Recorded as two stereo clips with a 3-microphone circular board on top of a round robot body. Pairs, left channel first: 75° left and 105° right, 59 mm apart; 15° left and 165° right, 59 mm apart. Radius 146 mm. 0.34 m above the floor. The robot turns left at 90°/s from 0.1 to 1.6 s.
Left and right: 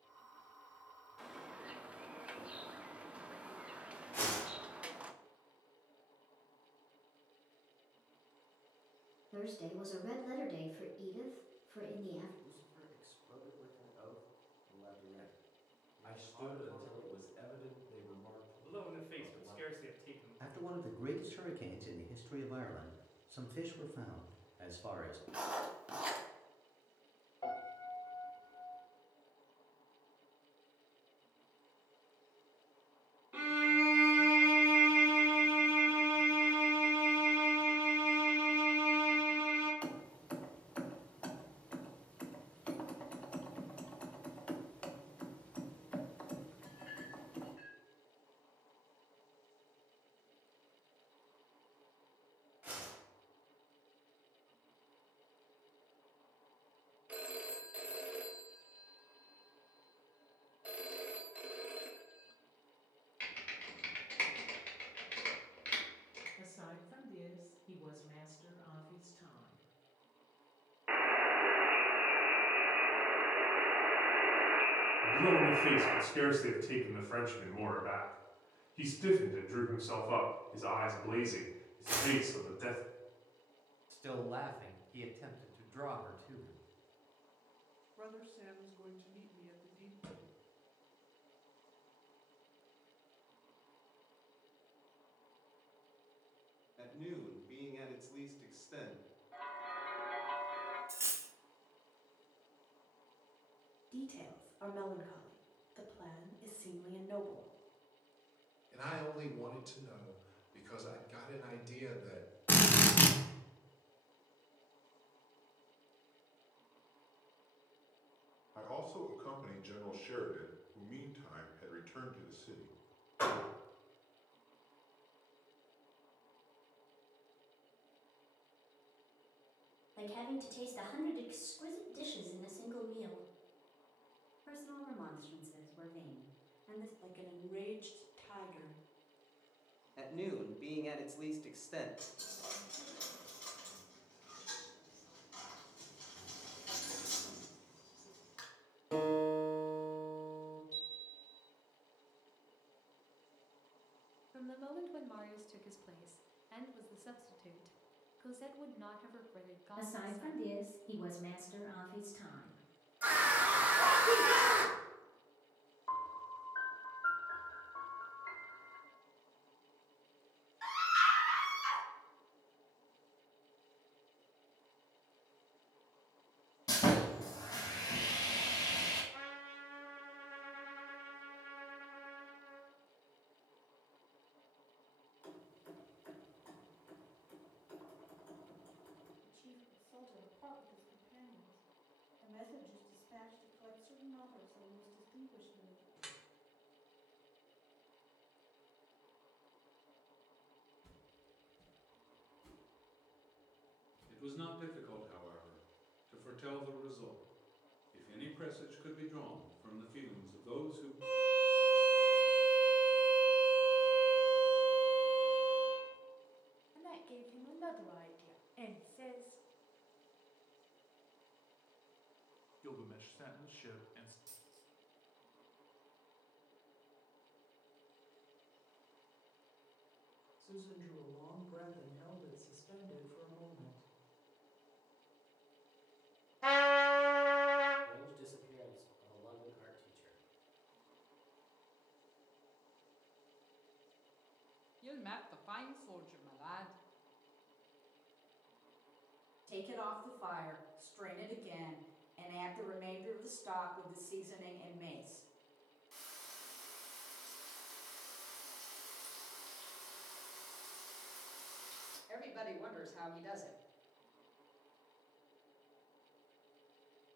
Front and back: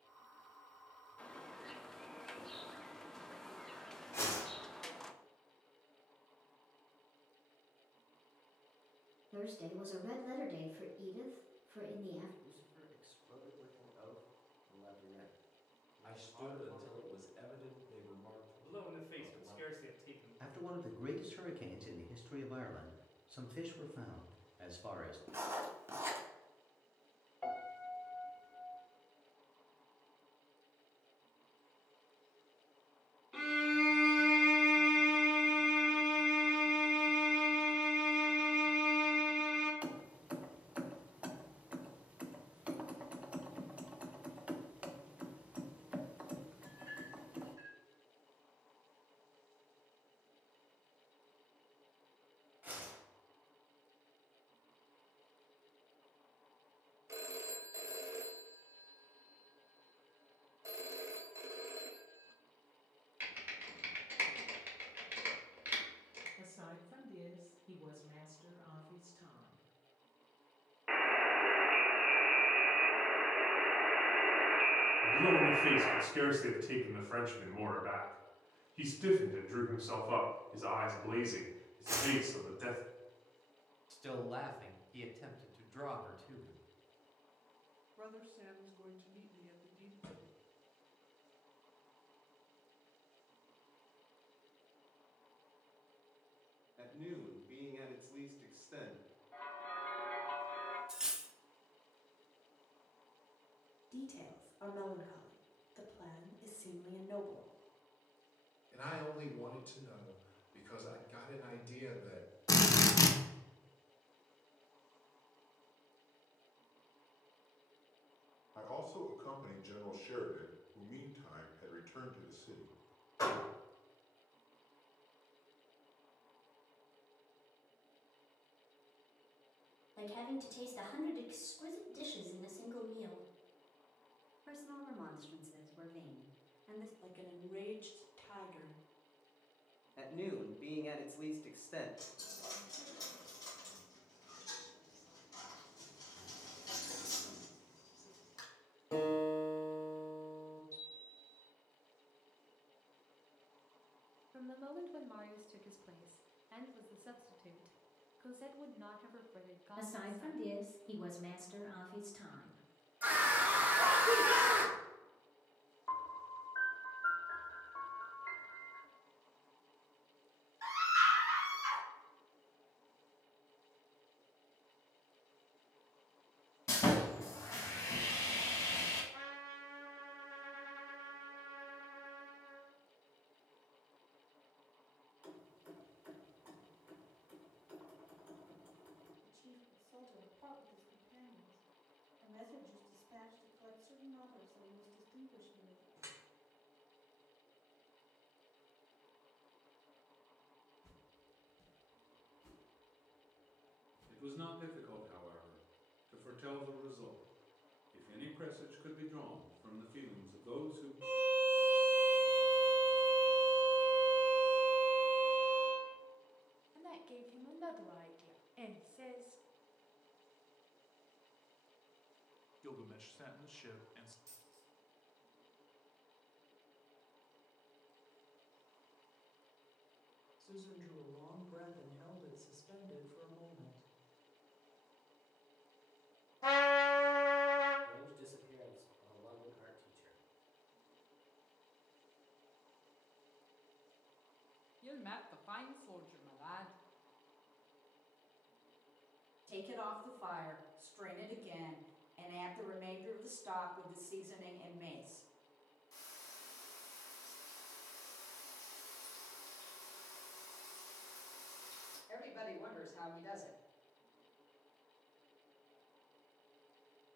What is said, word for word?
Thursday was a red letter day for Edith, for in the afternoon. Lucifer exploded with an oath and left her neck. I stood until it was evident they were marked. Blow in the face would scarcely have taken. After one of the greatest hurricanes in the history of Ireland, some fish were found as far as... Aside from this, he was master of his time. A blow in the face could scarcely have taken the Frenchman more aback. He stiffened and drew himself up, his eyes blazing, his face of the death. Still laughing, he attempted to draw her to him. Brother Sam is going to meet me at the depot. At noon, being at its least extent. Details are melancholy. The plan is seemly and noble. And I only wanted to know because I got an idea that... I also accompanied General Sheridan, who meantime had returned to the city. Like having to taste a hundred exquisite dishes in a single meal. Personal remonstrances were vain, and this like an enraged tiger. At noon, being at its least extent. From the moment when Marius took his place, and was the substitute, Cosette would not have regretted God's Aside from this, he was master of his time. A message is dispatched to collect certain authors of the most distinguished literature. It was not difficult, however, to foretell the result, if any presage could be drawn from the feelings of those who... And that gave him another idea, and he says... Gilgamesh sat in the ship and... Susan drew a long breath and held it suspended for a moment. Strange disappearance of a London art teacher. You met the fine soldier, my lad. Take it off the fire, strain it again, and add the remainder of the stock with the seasoning and mace. Everybody wonders how he does it.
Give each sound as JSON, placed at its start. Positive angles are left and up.
{"t": 1.2, "sound": "a bird", "azimuth_deg": -20, "distance_m": 0.6}
{"t": 4.1, "sound": "a whoosh", "azimuth_deg": 25, "distance_m": 1.6}
{"t": 9.3, "sound": "a woman speaking", "azimuth_deg": 155, "distance_m": 1.3}
{"t": 12.4, "sound": "a man speaking", "azimuth_deg": -120, "distance_m": 1.3}
{"t": 16.0, "sound": "a man speaking", "azimuth_deg": 100, "distance_m": 1.6}
{"t": 18.6, "sound": "a man speaking", "azimuth_deg": 10, "distance_m": 1.9}
{"t": 20.4, "sound": "a man speaking", "azimuth_deg": -105, "distance_m": 1.1}
{"t": 25.3, "sound": "writing", "azimuth_deg": -165, "distance_m": 1.0}
{"t": 27.4, "sound": "a piano", "azimuth_deg": 85, "distance_m": 1.0}
{"t": 33.3, "sound": "a violin", "azimuth_deg": -70, "distance_m": 1.5}
{"t": 39.8, "sound": "keys jangling", "azimuth_deg": 135, "distance_m": 0.7}
{"t": 46.6, "sound": "a clink", "azimuth_deg": -175, "distance_m": 1.8}
{"t": 52.6, "sound": "a whoosh", "azimuth_deg": -140, "distance_m": 1.3}
{"t": 57.1, "sound": "a phone ringing", "azimuth_deg": -165, "distance_m": 0.7}
{"t": 63.2, "sound": "typing on a keyboard", "azimuth_deg": 140, "distance_m": 1.2}
{"t": 66.4, "sound": "a woman speaking", "azimuth_deg": 150, "distance_m": 1.1}
{"t": 70.9, "sound": "a buzzer", "azimuth_deg": -85, "distance_m": 0.9}
{"t": 75.0, "sound": "a man speaking", "azimuth_deg": 130, "distance_m": 1.8}
{"t": 81.9, "sound": "a whoosh", "azimuth_deg": -160, "distance_m": 1.0}
{"t": 83.9, "sound": "a man speaking", "azimuth_deg": -70, "distance_m": 1.1}
{"t": 88.0, "sound": "a woman speaking", "azimuth_deg": -130, "distance_m": 0.9}
{"t": 90.0, "sound": "a thud", "azimuth_deg": -40, "distance_m": 1.2}
{"t": 96.8, "sound": "a man speaking", "azimuth_deg": 155, "distance_m": 1.4}
{"t": 99.3, "sound": "a bell", "azimuth_deg": -25, "distance_m": 1.1}
{"t": 100.9, "sound": "cutlery clinking", "azimuth_deg": -90, "distance_m": 0.5}
{"t": 103.9, "sound": "a woman speaking", "azimuth_deg": 15, "distance_m": 1.6}
{"t": 108.7, "sound": "a man speaking", "azimuth_deg": -15, "distance_m": 1.7}
{"t": 112.5, "sound": "a drill", "azimuth_deg": 15, "distance_m": 0.6}
{"t": 118.5, "sound": "a man speaking", "azimuth_deg": 5, "distance_m": 1.5}
{"t": 123.2, "sound": "a door slam", "azimuth_deg": 20, "distance_m": 1.9}
{"t": 130.0, "sound": "a woman speaking", "azimuth_deg": 30, "distance_m": 1.8}
{"t": 134.5, "sound": "a woman speaking", "azimuth_deg": 115, "distance_m": 1.2}
{"t": 137.0, "sound": "a woman speaking", "azimuth_deg": 45, "distance_m": 1.4}
{"t": 140.0, "sound": "a man speaking", "azimuth_deg": 0, "distance_m": 1.0}
{"t": 142.0, "sound": "a dropped coin", "azimuth_deg": 5, "distance_m": 1.3}
{"t": 148.9, "sound": "a guitar", "azimuth_deg": -5, "distance_m": 1.8}
{"t": 150.7, "sound": "a chime", "azimuth_deg": 160, "distance_m": 1.9}
{"t": 154.3, "sound": "a woman speaking", "azimuth_deg": 170, "distance_m": 0.9}
{"t": 159.8, "sound": "a woman speaking", "azimuth_deg": 100, "distance_m": 1.2}
{"t": 163.0, "sound": "a scream", "azimuth_deg": -135, "distance_m": 1.0}
{"t": 165.9, "sound": "a piano", "azimuth_deg": 50, "distance_m": 1.0}
{"t": 170.6, "sound": "a scream", "azimuth_deg": 170, "distance_m": 1.9}
{"t": 176.7, "sound": "sawing", "azimuth_deg": 55, "distance_m": 0.6}
{"t": 179.1, "sound": "a trumpet", "azimuth_deg": -165, "distance_m": 1.9}
{"t": 185.2, "sound": "keys jangling", "azimuth_deg": 135, "distance_m": 1.4}
{"t": 189.2, "sound": "a woman speaking", "azimuth_deg": -160, "distance_m": 1.6}
{"t": 196.0, "sound": "dripping", "azimuth_deg": 175, "distance_m": 0.7}
{"t": 200.8, "sound": "a whoosh", "azimuth_deg": -20, "distance_m": 1.1}
{"t": 204.1, "sound": "a man speaking", "azimuth_deg": 155, "distance_m": 1.1}
{"t": 211.0, "sound": "a violin", "azimuth_deg": -145, "distance_m": 1.1}
{"t": 216.8, "sound": "a woman speaking", "azimuth_deg": 125, "distance_m": 0.9}
{"t": 222.6, "sound": "a man speaking", "azimuth_deg": 90, "distance_m": 0.8}
{"t": 224.3, "sound": "a dropped coin", "azimuth_deg": -130, "distance_m": 0.7}
{"t": 230.4, "sound": "a woman speaking", "azimuth_deg": 95, "distance_m": 1.5}
{"t": 236.4, "sound": "a trumpet", "azimuth_deg": -5, "distance_m": 0.9}
{"t": 237.8, "sound": "a man speaking", "azimuth_deg": 160, "distance_m": 1.6}
{"t": 244.8, "sound": "a woman speaking", "azimuth_deg": 15, "distance_m": 0.8}
{"t": 249.5, "sound": "a woman speaking", "azimuth_deg": -135, "distance_m": 1.3}
{"t": 255.9, "sound": "frying", "azimuth_deg": -10, "distance_m": 0.9}
{"t": 262.1, "sound": "a woman speaking", "azimuth_deg": -20, "distance_m": 1.4}